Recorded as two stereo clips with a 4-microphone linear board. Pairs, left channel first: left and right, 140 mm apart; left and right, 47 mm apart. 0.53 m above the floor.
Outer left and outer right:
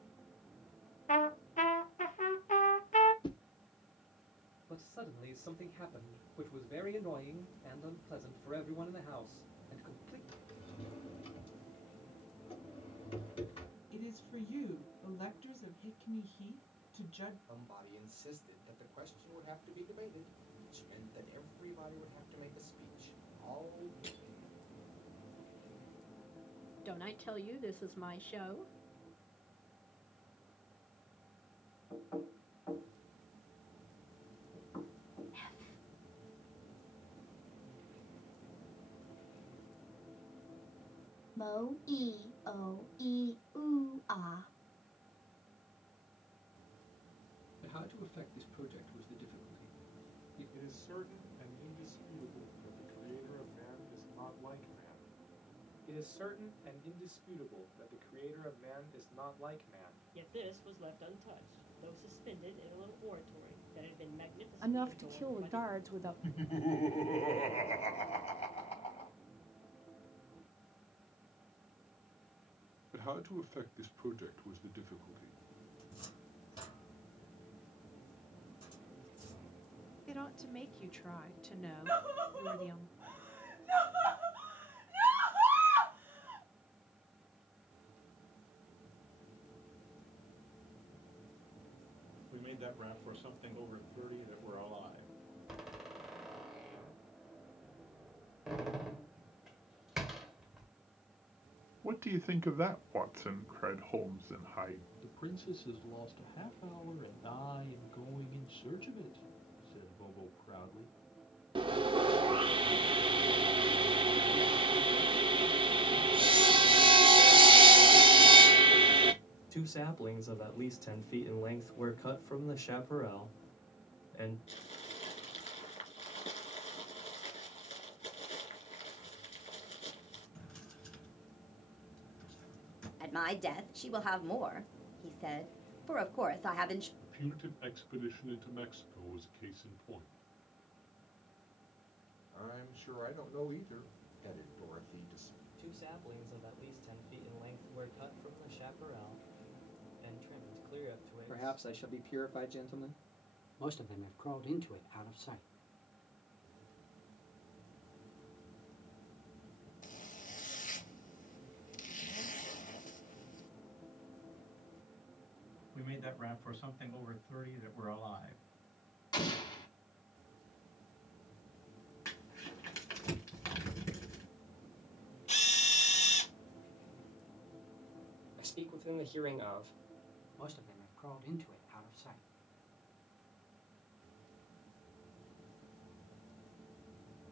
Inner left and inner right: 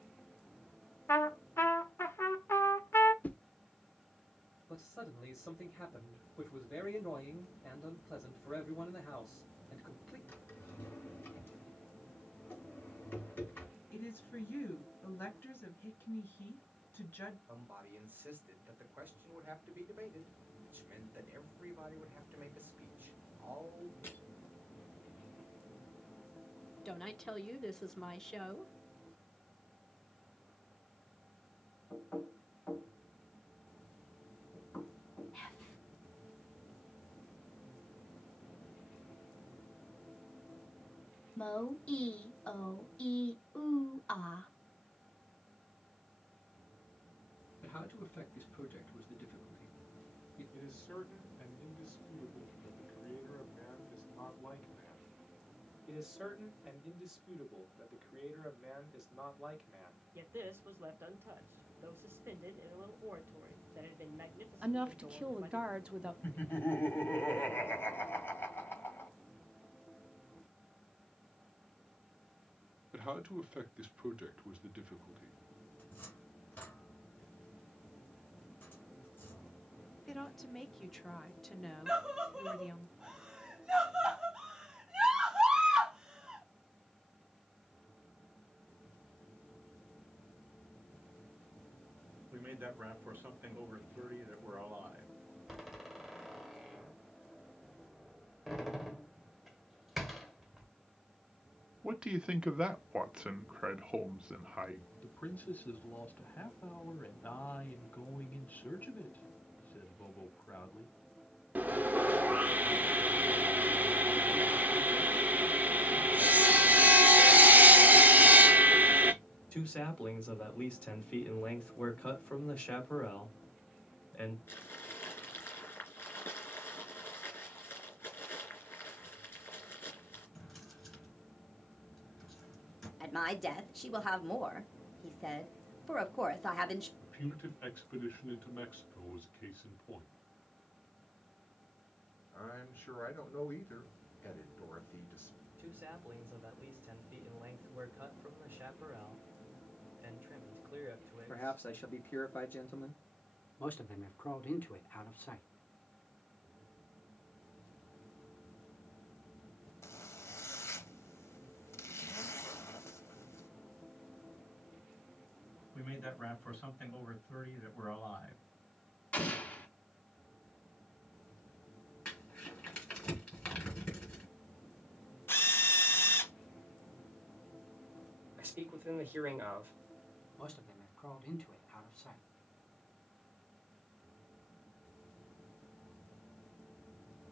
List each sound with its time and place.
1.1 s a trumpet: 65° left (ahead or behind), 0.8 m
3.2 s a whoosh: 35° left (ahead or behind), 0.5 m
4.7 s a man speaking: 10° left (ahead or behind), 1.9 m
10.3 s a drawer: 40° left (ahead or behind), 4 m
13.9 s a woman speaking: 45° left (ahead or behind), 3.5 m
17.5 s a man speaking: 40° right (ahead or behind), 1.8 m
24.0 s crushing: 45° left (ahead or behind), 2.5 m
26.9 s a woman speaking: 10° left (ahead or behind), 0.8 m
31.9 s knocking: 30° left (ahead or behind), 4 m
35.3 s whispering: 10° left (ahead or behind), 1.5 m
41.4 s a woman speaking: 25° left (ahead or behind), 1.0 m
47.6 s a man speaking: 40° left (ahead or behind), 3.5 m
50.5 s a man speaking: 20° left (ahead or behind), 3 m
55.9 s a man speaking: 10° right (ahead or behind), 1.5 m
60.1 s a man speaking: 55° right (ahead or behind), 1.1 m
64.6 s a woman speaking: 20° right (ahead or behind), 0.6 m
66.2 s laughter: 45° left (ahead or behind), 2.5 m
72.9 s a man speaking: 20° right (ahead or behind), 1.0 m
75.8 s a cupboard door: 35° left (ahead or behind), 3 m
80.1 s a woman speaking: 5° left (ahead or behind), 0.8 m
81.9 s a scream: 15° right (ahead or behind), 0.7 m
92.3 s a man speaking: 50° right (ahead or behind), 1.6 m
95.5 s a door slam: 5° right (ahead or behind), 1.3 m
101.8 s a man speaking: 20° right (ahead or behind), 0.6 m
105.0 s a man speaking: 35° left (ahead or behind), 1.3 m
111.5 s sawing: 35° right (ahead or behind), 0.6 m
119.5 s a man speaking: 25° left (ahead or behind), 1.7 m
124.5 s crumpling: 50° left (ahead or behind), 3 m
130.3 s a drawer: 5° left (ahead or behind), 2 m
133.0 s a woman speaking: centre (ahead or behind), 1.0 m
137.0 s a man speaking: 30° left (ahead or behind), 2.5 m
142.3 s a man speaking: 40° left (ahead or behind), 3.5 m
145.6 s a man speaking: 35° right (ahead or behind), 2 m
151.3 s a man speaking: 40° left (ahead or behind), 0.8 m
153.6 s a man speaking: 40° left (ahead or behind), 1.1 m
159.8 s a zipper: 70° left (ahead or behind), 0.6 m
165.7 s a man speaking: 25° left (ahead or behind), 4 m
169.1 s an explosion: 30° left (ahead or behind), 1.1 m
172.1 s crumpling: 20° left (ahead or behind), 3.5 m
175.3 s a drill: 55° left (ahead or behind), 0.7 m
178.4 s a man speaking: 40° right (ahead or behind), 1.7 m
180.4 s a man speaking: 10° left (ahead or behind), 1.8 m